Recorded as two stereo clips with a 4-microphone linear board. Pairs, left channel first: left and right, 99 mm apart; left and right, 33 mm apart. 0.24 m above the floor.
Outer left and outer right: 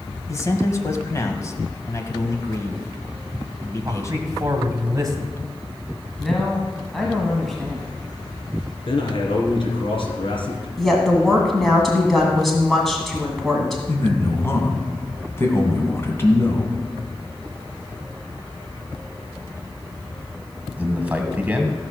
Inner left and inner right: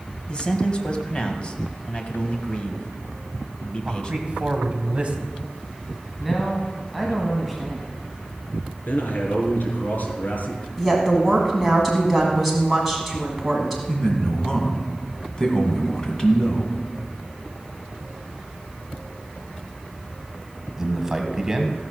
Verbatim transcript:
The sentence was pronounced, and I could only greet. Be patient. I'll creep forward and listen. No, I don't understand. Then I had only to cross the grassy. Yet the work now to be done was much too important. He meant no harm. They only wanted to know. Then the fight began.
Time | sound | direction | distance
0.3 | a man speaking | 30° left (ahead or behind) | 1.4 m
3.9 | a man speaking | 35° right (ahead or behind) | 1.5 m
6.2 | a man speaking | centre (ahead or behind) | 1.6 m
8.9 | a man speaking | 60° left (ahead or behind) | 3.5 m
10.8 | a woman speaking | centre (ahead or behind) | 1.8 m
13.9 | a man speaking | 25° left (ahead or behind) | 2.5 m
20.8 | a man speaking | 15° right (ahead or behind) | 1.7 m